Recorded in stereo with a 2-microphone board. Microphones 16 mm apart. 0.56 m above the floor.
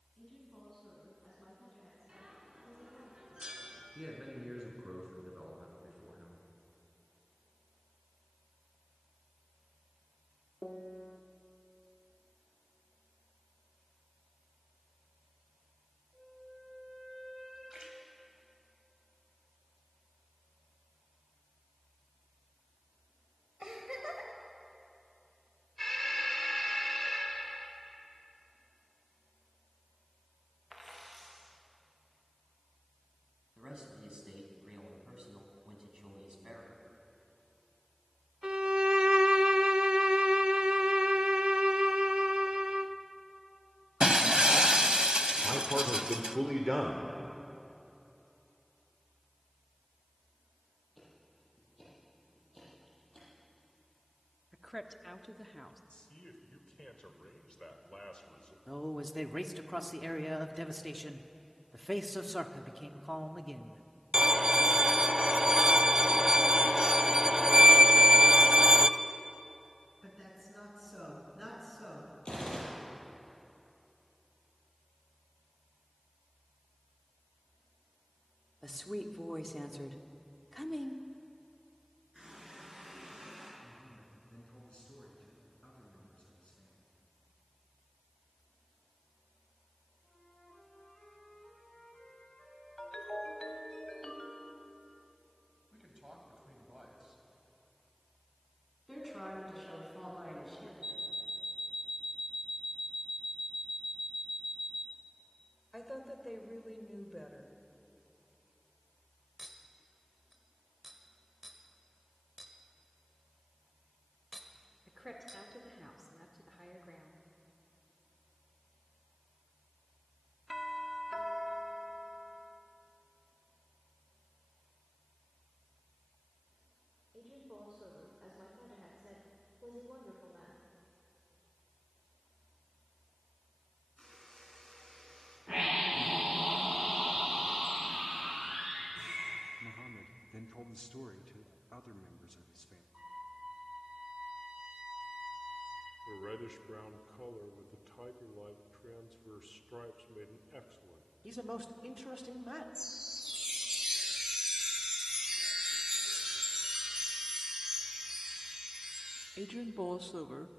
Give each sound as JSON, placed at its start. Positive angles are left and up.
{"t": 0.2, "sound": "a woman speaking", "side_deg": 15, "distance_m": 4.5}
{"t": 2.1, "sound": "a bell", "side_deg": -55, "distance_m": 3.5}
{"t": 4.0, "sound": "a man speaking", "side_deg": -30, "distance_m": 5.0}
{"t": 10.6, "sound": "a piano", "side_deg": 45, "distance_m": 1.3}
{"t": 16.1, "sound": "a flute", "side_deg": -30, "distance_m": 9.0}
{"t": 17.7, "sound": "a splash", "side_deg": -45, "distance_m": 3.5}
{"t": 23.6, "sound": "a giggle", "side_deg": -55, "distance_m": 3.0}
{"t": 25.8, "sound": "an alarm", "side_deg": 25, "distance_m": 3.5}
{"t": 30.7, "sound": "a dropped coin", "side_deg": 15, "distance_m": 5.0}
{"t": 33.6, "sound": "a man speaking", "side_deg": -60, "distance_m": 4.0}
{"t": 38.4, "sound": "a violin", "side_deg": -60, "distance_m": 0.7}
{"t": 44.0, "sound": "breaking glass", "side_deg": -65, "distance_m": 0.6}
{"t": 45.4, "sound": "a man speaking", "side_deg": -45, "distance_m": 1.5}
{"t": 51.0, "sound": "ticking", "side_deg": 40, "distance_m": 7.5}
{"t": 54.5, "sound": "a woman speaking", "side_deg": -5, "distance_m": 1.0}
{"t": 55.9, "sound": "a man speaking", "side_deg": 65, "distance_m": 2.0}
{"t": 58.7, "sound": "a man speaking", "side_deg": 5, "distance_m": 1.1}
{"t": 64.1, "sound": "a violin", "side_deg": -45, "distance_m": 0.6}
{"t": 70.0, "sound": "a man speaking", "side_deg": -5, "distance_m": 5.5}
{"t": 72.2, "sound": "a gunshot", "side_deg": 60, "distance_m": 3.5}
{"t": 78.6, "sound": "a woman speaking", "side_deg": 15, "distance_m": 1.3}
{"t": 82.2, "sound": "a running tap", "side_deg": -70, "distance_m": 5.5}
{"t": 83.6, "sound": "a man speaking", "side_deg": 75, "distance_m": 6.0}
{"t": 90.0, "sound": "a flute", "side_deg": 75, "distance_m": 5.5}
{"t": 92.8, "sound": "a ringtone", "side_deg": 50, "distance_m": 2.0}
{"t": 95.7, "sound": "a man speaking", "side_deg": -50, "distance_m": 3.5}
{"t": 98.9, "sound": "a woman speaking", "side_deg": 10, "distance_m": 5.5}
{"t": 100.8, "sound": "an alarm clock", "side_deg": -60, "distance_m": 2.0}
{"t": 105.7, "sound": "a woman speaking", "side_deg": -15, "distance_m": 2.5}
{"t": 109.4, "sound": "a clink", "side_deg": -10, "distance_m": 1.6}
{"t": 114.9, "sound": "a woman speaking", "side_deg": -25, "distance_m": 1.4}
{"t": 120.5, "sound": "a doorbell", "side_deg": 10, "distance_m": 1.6}
{"t": 127.1, "sound": "a woman speaking", "side_deg": -55, "distance_m": 2.5}
{"t": 134.0, "sound": "a buzzer", "side_deg": 85, "distance_m": 4.0}
{"t": 135.5, "sound": "a scream", "side_deg": -50, "distance_m": 5.5}
{"t": 139.6, "sound": "a man speaking", "side_deg": 40, "distance_m": 1.0}
{"t": 142.9, "sound": "a trumpet", "side_deg": -80, "distance_m": 5.5}
{"t": 146.1, "sound": "a man speaking", "side_deg": -10, "distance_m": 1.2}
{"t": 151.2, "sound": "a man speaking", "side_deg": -35, "distance_m": 1.6}
{"t": 152.8, "sound": "a chime", "side_deg": -35, "distance_m": 3.5}
{"t": 159.4, "sound": "a woman speaking", "side_deg": 5, "distance_m": 0.7}